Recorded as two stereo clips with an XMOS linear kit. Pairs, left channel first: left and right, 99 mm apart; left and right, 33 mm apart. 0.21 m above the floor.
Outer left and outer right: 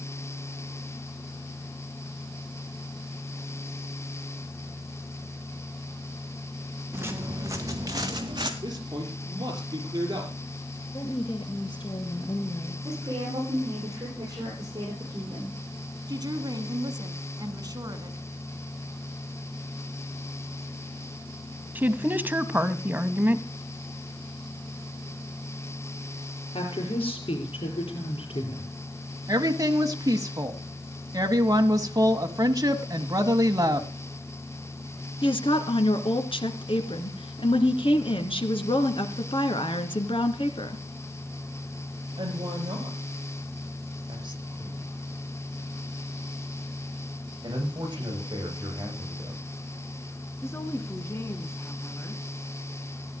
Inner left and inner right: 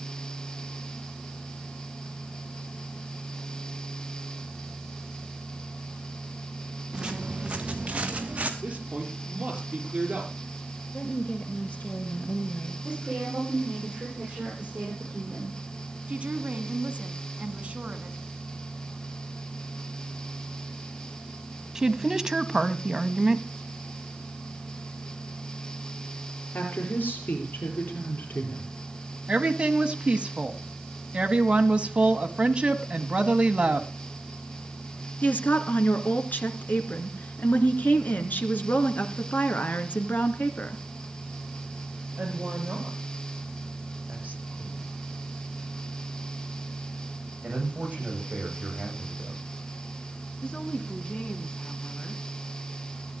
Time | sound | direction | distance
6.9 | footsteps | 25° right (ahead or behind) | 3 m
8.6 | a man speaking | 40° right (ahead or behind) | 5 m
10.9 | a woman speaking | 50° left (ahead or behind) | 3.5 m
12.8 | a woman speaking | 40° right (ahead or behind) | 8.5 m
16.1 | a woman speaking | 40° right (ahead or behind) | 2 m
21.8 | a woman speaking | 20° right (ahead or behind) | 1.1 m
26.5 | a woman speaking | 70° left (ahead or behind) | 5 m
29.3 | a woman speaking | 35° right (ahead or behind) | 1.4 m
35.2 | a woman speaking | 65° left (ahead or behind) | 2.5 m
42.2 | a woman speaking | 50° right (ahead or behind) | 5.5 m
47.4 | a man speaking | 45° right (ahead or behind) | 9 m
50.4 | a woman speaking | 30° left (ahead or behind) | 2.5 m